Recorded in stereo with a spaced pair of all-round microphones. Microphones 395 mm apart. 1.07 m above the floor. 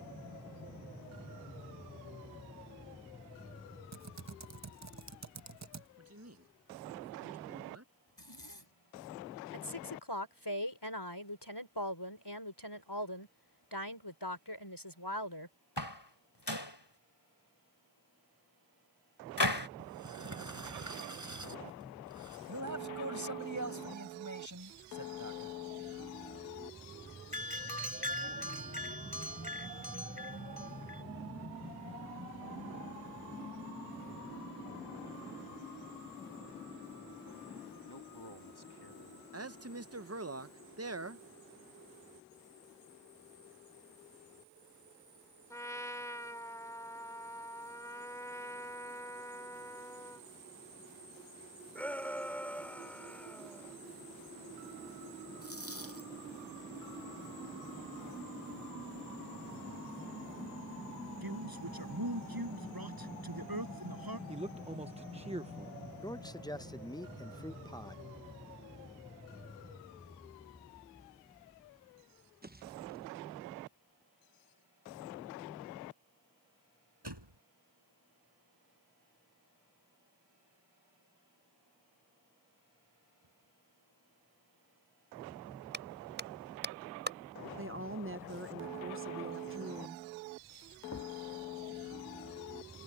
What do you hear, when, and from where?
3.9 s typing on a keyboard: 45° right (ahead or behind)
6.0 s a man speaking: 40° right (ahead or behind)
8.1 s a zipper: 80° left
9.5 s a woman speaking: 80° left
15.8 s a door slam: 85° left
19.8 s a sliding door: 45° right (ahead or behind)
22.5 s a man speaking: 45° right (ahead or behind)
27.3 s a doorbell: 80° left
37.9 s a man speaking: 75° left (ahead or behind)
39.3 s a man speaking: 40° right (ahead or behind)
45.5 s a trumpet: 10° left (ahead or behind)
51.8 s a shout: 5° left (ahead or behind)
55.4 s a dropped coin: 35° left (ahead or behind)
61.2 s a man speaking: 60° right (ahead or behind)
64.3 s a man speaking: 15° right (ahead or behind)
66.0 s a man speaking: 10° left (ahead or behind)
72.4 s a pop: 25° right (ahead or behind)
77.0 s a door slam: 90° right
83.2 s a cupboard door: 90° right
85.7 s a clap: 25° right (ahead or behind)
87.6 s a woman speaking: 35° right (ahead or behind)
90.9 s a thud: 45° left (ahead or behind)